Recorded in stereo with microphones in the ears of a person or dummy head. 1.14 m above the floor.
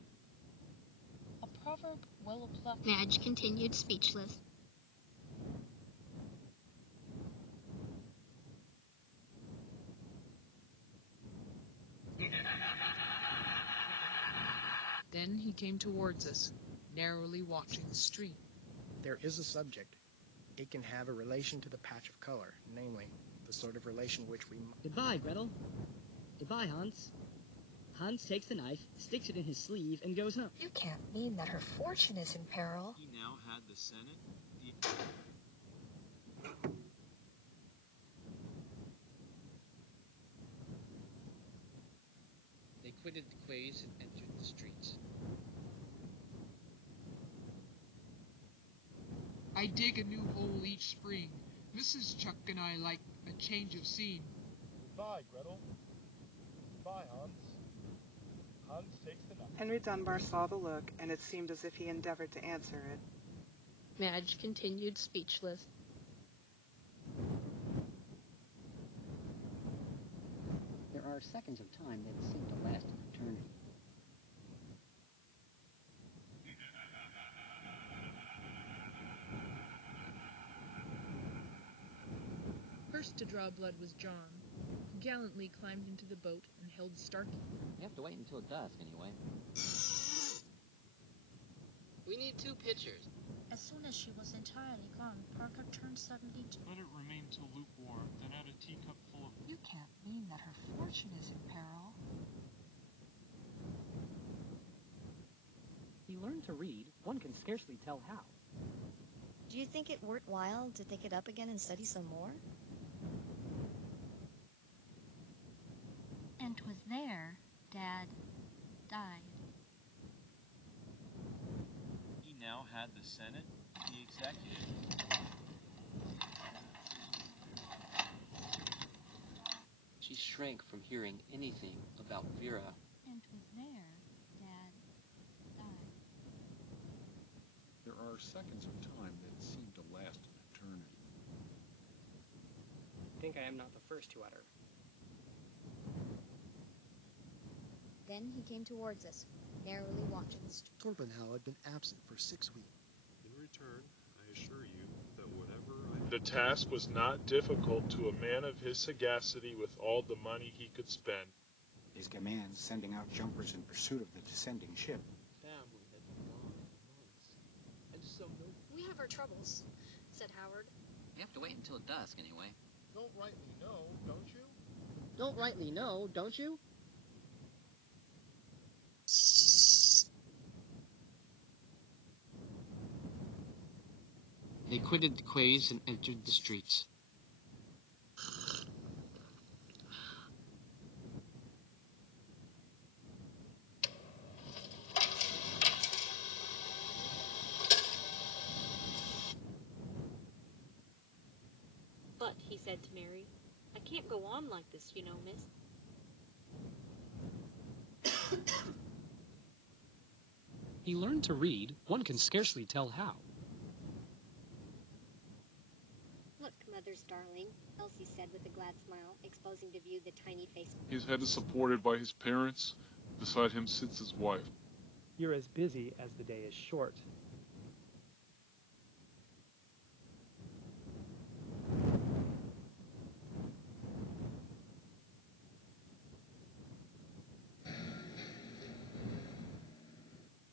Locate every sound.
1.4 s a woman speaking: 30° left (ahead or behind)
2.9 s a woman speaking: 65° left (ahead or behind)
12.2 s laughter: 20° left (ahead or behind)
15.1 s a woman speaking: 70° left (ahead or behind)
19.0 s a man speaking: 60° right (ahead or behind)
24.8 s a man speaking: 45° left (ahead or behind)
30.6 s a woman speaking: 15° left (ahead or behind)
33.0 s a man speaking: 65° left (ahead or behind)
34.8 s a gunshot: 65° left (ahead or behind)
36.4 s a squeak: 55° right (ahead or behind)
42.8 s a man speaking: 60° right (ahead or behind)
49.5 s a woman speaking: 55° left (ahead or behind)
54.8 s a man speaking: 5° right (ahead or behind)
59.6 s a woman speaking: 15° right (ahead or behind)
64.0 s a woman speaking: 15° left (ahead or behind)
70.9 s a man speaking: 35° left (ahead or behind)
76.4 s laughter: 40° right (ahead or behind)
82.9 s a woman speaking: 75° right (ahead or behind)
87.8 s a man speaking: 25° right (ahead or behind)
89.5 s a zipper: 70° left (ahead or behind)
92.1 s a man speaking: 70° right (ahead or behind)
93.5 s a woman speaking: 75° right (ahead or behind)
96.7 s a man speaking: 35° left (ahead or behind)
99.5 s a woman speaking: 20° right (ahead or behind)
106.1 s a man speaking: 10° right (ahead or behind)
109.5 s a woman speaking: 55° right (ahead or behind)
116.4 s a woman speaking: 10° left (ahead or behind)
122.2 s a man speaking: centre (ahead or behind)
123.8 s keys jangling: 5° right (ahead or behind)
130.0 s a man speaking: 25° right (ahead or behind)
133.1 s a woman speaking: 40° left (ahead or behind)
137.8 s a man speaking: 55° left (ahead or behind)
143.2 s a man speaking: 45° right (ahead or behind)
148.1 s a woman speaking: 15° left (ahead or behind)
150.8 s a man speaking: 75° right (ahead or behind)
153.2 s a man speaking: 80° left
156.1 s a man speaking: 5° left (ahead or behind)
161.9 s a man speaking: 15° left (ahead or behind)
165.3 s a woman speaking: 35° right (ahead or behind)
168.7 s a woman speaking: 80° left
171.2 s a man speaking: 80° right
172.9 s a man speaking: 70° left (ahead or behind)
175.2 s a man speaking: 20° right (ahead or behind)
179.1 s a rattle: 75° right (ahead or behind)
184.7 s a man speaking: 25° left (ahead or behind)
188.2 s a gasp: 85° right
193.8 s a dropped coin: 40° left (ahead or behind)
202.2 s a woman speaking: 30° right (ahead or behind)
208.0 s a cough: 75° right (ahead or behind)
210.9 s a man speaking: 25° right (ahead or behind)
216.4 s a woman speaking: 45° right (ahead or behind)
220.9 s a man speaking: 5° left (ahead or behind)
225.2 s a man speaking: 35° right (ahead or behind)
237.7 s knocking: 25° left (ahead or behind)